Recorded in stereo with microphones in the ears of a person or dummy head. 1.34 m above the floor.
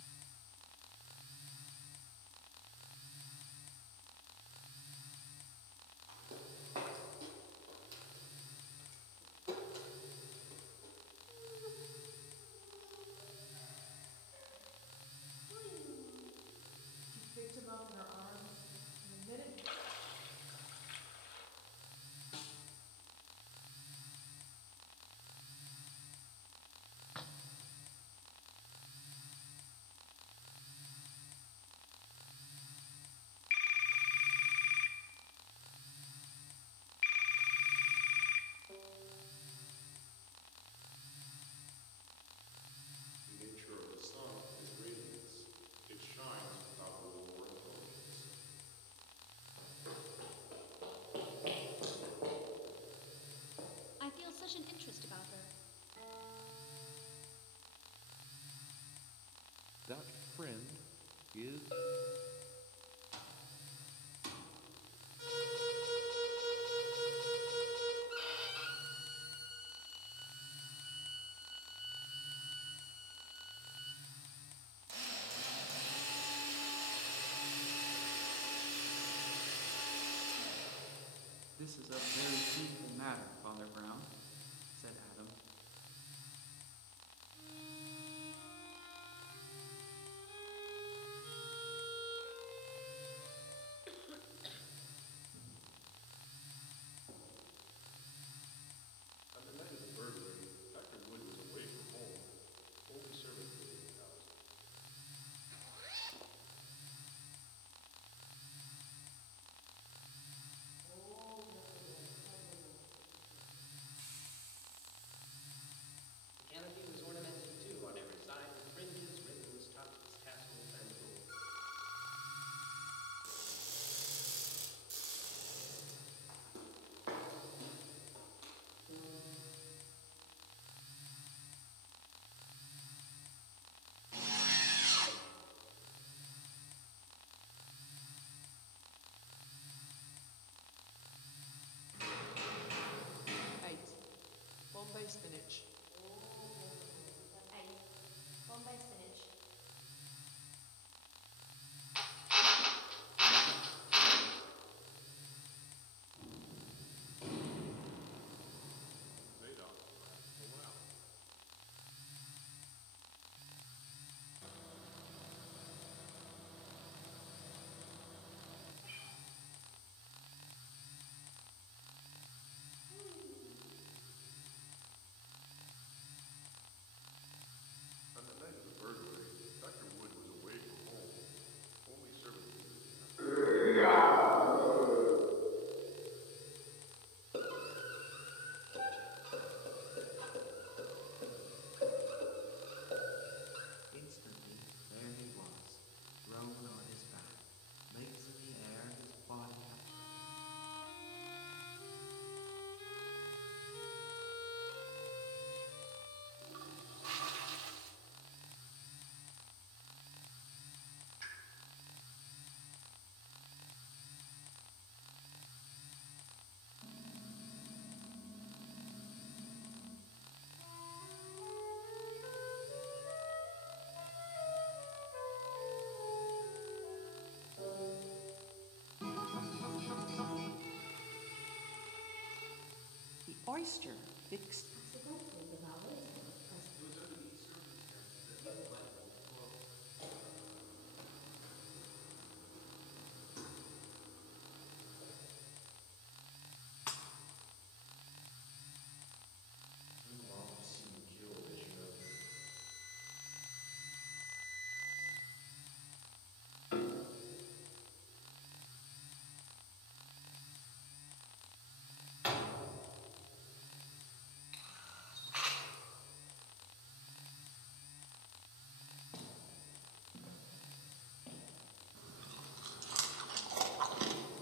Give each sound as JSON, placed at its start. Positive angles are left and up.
{"t": 6.1, "sound": "footsteps", "side_deg": -50, "distance_m": 2.5}
{"t": 11.3, "sound": "laughter", "side_deg": -15, "distance_m": 1.8}
{"t": 15.5, "sound": "a child speaking", "side_deg": 70, "distance_m": 1.5}
{"t": 17.1, "sound": "a woman speaking", "side_deg": -25, "distance_m": 2.5}
{"t": 19.6, "sound": "a splash", "side_deg": 45, "distance_m": 1.3}
{"t": 22.3, "sound": "a snare drum", "side_deg": 20, "distance_m": 0.5}
{"t": 27.1, "sound": "knocking", "side_deg": 5, "distance_m": 0.5}
{"t": 33.5, "sound": "a phone ringing", "side_deg": 55, "distance_m": 0.7}
{"t": 38.7, "sound": "a piano", "side_deg": -15, "distance_m": 0.8}
{"t": 43.3, "sound": "a man speaking", "side_deg": -65, "distance_m": 2.5}
{"t": 49.6, "sound": "running footsteps", "side_deg": -55, "distance_m": 4.0}
{"t": 54.0, "sound": "a woman speaking", "side_deg": 30, "distance_m": 0.7}
{"t": 56.0, "sound": "a guitar", "side_deg": -65, "distance_m": 2.0}
{"t": 59.9, "sound": "a man speaking", "side_deg": -15, "distance_m": 0.5}
{"t": 61.7, "sound": "a bell", "side_deg": 30, "distance_m": 1.1}
{"t": 63.1, "sound": "an alarm clock", "side_deg": -55, "distance_m": 1.4}
{"t": 65.2, "sound": "an alarm", "side_deg": -70, "distance_m": 5.0}
{"t": 68.1, "sound": "a violin", "side_deg": -5, "distance_m": 1.3}
{"t": 74.9, "sound": "a drill", "side_deg": -55, "distance_m": 2.5}
{"t": 81.6, "sound": "a man speaking", "side_deg": -80, "distance_m": 0.9}
{"t": 87.3, "sound": "a violin", "side_deg": -30, "distance_m": 3.5}
{"t": 93.9, "sound": "a cough", "side_deg": -5, "distance_m": 1.0}
{"t": 95.3, "sound": "a cupboard door", "side_deg": -75, "distance_m": 3.5}
{"t": 97.1, "sound": "a thud", "side_deg": -30, "distance_m": 1.4}
{"t": 99.3, "sound": "a man speaking", "side_deg": 20, "distance_m": 1.9}
{"t": 105.5, "sound": "a zipper", "side_deg": -15, "distance_m": 0.5}
{"t": 110.8, "sound": "a woman speaking", "side_deg": 35, "distance_m": 3.0}
{"t": 114.0, "sound": "a hiss", "side_deg": -50, "distance_m": 1.4}
{"t": 116.4, "sound": "a man speaking", "side_deg": 5, "distance_m": 3.5}
{"t": 121.3, "sound": "a phone ringing", "side_deg": -30, "distance_m": 3.5}
{"t": 123.2, "sound": "crushing", "side_deg": -65, "distance_m": 2.5}
{"t": 126.3, "sound": "footsteps", "side_deg": -55, "distance_m": 2.0}
{"t": 128.9, "sound": "a piano", "side_deg": -80, "distance_m": 5.0}
{"t": 134.1, "sound": "a zipper", "side_deg": -10, "distance_m": 0.5}
{"t": 141.9, "sound": "hammering", "side_deg": -40, "distance_m": 3.5}
{"t": 143.6, "sound": "a woman speaking", "side_deg": 15, "distance_m": 0.7}
{"t": 145.9, "sound": "a woman speaking", "side_deg": 0, "distance_m": 3.5}
{"t": 147.5, "sound": "a woman speaking", "side_deg": -10, "distance_m": 2.5}
{"t": 151.9, "sound": "a drill", "side_deg": -5, "distance_m": 0.8}
{"t": 156.1, "sound": "a gunshot", "side_deg": 5, "distance_m": 4.5}
{"t": 159.3, "sound": "a man speaking", "side_deg": -15, "distance_m": 1.6}
{"t": 164.4, "sound": "a microwave", "side_deg": 0, "distance_m": 0.7}
{"t": 168.8, "sound": "a guitar", "side_deg": -10, "distance_m": 3.0}
{"t": 172.9, "sound": "a child speaking", "side_deg": 5, "distance_m": 3.0}
{"t": 178.2, "sound": "a man speaking", "side_deg": -15, "distance_m": 1.6}
{"t": 183.2, "sound": "a scream", "side_deg": 5, "distance_m": 4.0}
{"t": 187.3, "sound": "a scream", "side_deg": -35, "distance_m": 3.0}
{"t": 193.9, "sound": "a man speaking", "side_deg": 80, "distance_m": 0.8}
{"t": 199.8, "sound": "a violin", "side_deg": 20, "distance_m": 1.1}
{"t": 206.4, "sound": "a toilet flushing", "side_deg": -75, "distance_m": 0.6}
{"t": 211.2, "sound": "a pop", "side_deg": -55, "distance_m": 5.0}
{"t": 216.8, "sound": "typing on a keyboard", "side_deg": 10, "distance_m": 0.9}
{"t": 220.6, "sound": "a flute", "side_deg": 40, "distance_m": 2.0}
{"t": 227.6, "sound": "a piano", "side_deg": -60, "distance_m": 4.5}
{"t": 229.0, "sound": "a guitar", "side_deg": 0, "distance_m": 1.2}
{"t": 230.6, "sound": "a violin", "side_deg": -40, "distance_m": 3.0}
{"t": 233.3, "sound": "a woman speaking", "side_deg": -15, "distance_m": 0.7}
{"t": 234.7, "sound": "a woman speaking", "side_deg": -65, "distance_m": 1.2}
{"t": 236.8, "sound": "a man speaking", "side_deg": 30, "distance_m": 3.5}
{"t": 238.4, "sound": "a cowbell", "side_deg": 5, "distance_m": 2.5}
{"t": 240.0, "sound": "footsteps", "side_deg": -25, "distance_m": 3.0}
{"t": 246.9, "sound": "breaking glass", "side_deg": 10, "distance_m": 1.3}
{"t": 250.0, "sound": "a man speaking", "side_deg": 20, "distance_m": 5.0}
{"t": 252.0, "sound": "a flute", "side_deg": 70, "distance_m": 1.2}
{"t": 256.7, "sound": "a piano", "side_deg": 50, "distance_m": 0.9}
{"t": 262.2, "sound": "a door slam", "side_deg": -10, "distance_m": 2.5}
{"t": 264.5, "sound": "a camera shutter", "side_deg": -5, "distance_m": 1.7}
{"t": 269.1, "sound": "footsteps", "side_deg": 10, "distance_m": 3.5}
{"t": 271.9, "sound": "chewing", "side_deg": -70, "distance_m": 0.9}